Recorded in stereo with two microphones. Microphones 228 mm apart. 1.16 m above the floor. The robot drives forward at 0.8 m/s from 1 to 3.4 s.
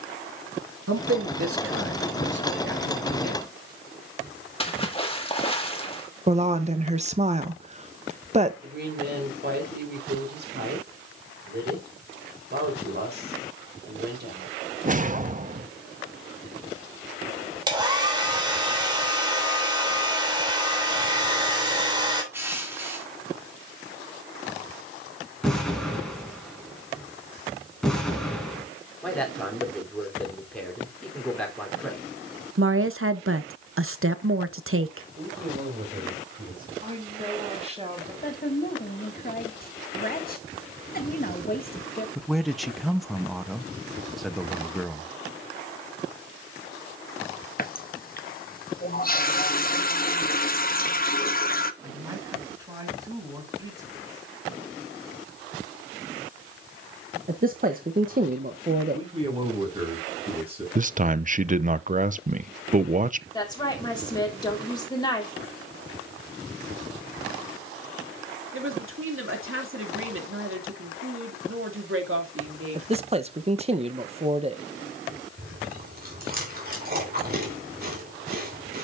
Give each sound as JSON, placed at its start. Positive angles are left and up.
{"t": 0.9, "sound": "a man speaking", "side_deg": -80, "distance_m": 1.6}
{"t": 4.6, "sound": "a splash", "side_deg": 25, "distance_m": 1.8}
{"t": 6.3, "sound": "a woman speaking", "side_deg": -30, "distance_m": 0.9}
{"t": 8.6, "sound": "a woman speaking", "side_deg": -45, "distance_m": 4.0}
{"t": 14.8, "sound": "a whoosh", "side_deg": -35, "distance_m": 0.6}
{"t": 17.7, "sound": "a hair dryer", "side_deg": -20, "distance_m": 3.0}
{"t": 22.3, "sound": "crushing", "side_deg": -10, "distance_m": 2.5}
{"t": 25.4, "sound": "an explosion", "side_deg": 0, "distance_m": 3.0}
{"t": 29.0, "sound": "a man speaking", "side_deg": 5, "distance_m": 3.5}
{"t": 32.6, "sound": "a woman speaking", "side_deg": -60, "distance_m": 0.9}
{"t": 35.1, "sound": "a man speaking", "side_deg": -35, "distance_m": 5.0}
{"t": 36.8, "sound": "a woman speaking", "side_deg": -25, "distance_m": 4.5}
{"t": 38.2, "sound": "a woman speaking", "side_deg": 40, "distance_m": 2.0}
{"t": 42.1, "sound": "a man speaking", "side_deg": 0, "distance_m": 0.8}
{"t": 47.6, "sound": "a running tap", "side_deg": 40, "distance_m": 0.8}
{"t": 51.8, "sound": "a man speaking", "side_deg": -15, "distance_m": 6.0}
{"t": 57.3, "sound": "a man speaking", "side_deg": -35, "distance_m": 0.9}
{"t": 58.9, "sound": "a man speaking", "side_deg": -25, "distance_m": 5.5}
{"t": 60.8, "sound": "a man speaking", "side_deg": -35, "distance_m": 0.5}
{"t": 63.3, "sound": "a woman speaking", "side_deg": 15, "distance_m": 4.0}
{"t": 68.5, "sound": "a woman speaking", "side_deg": -60, "distance_m": 2.5}
{"t": 72.8, "sound": "a man speaking", "side_deg": -25, "distance_m": 0.8}
{"t": 75.4, "sound": "chewing", "side_deg": -40, "distance_m": 3.5}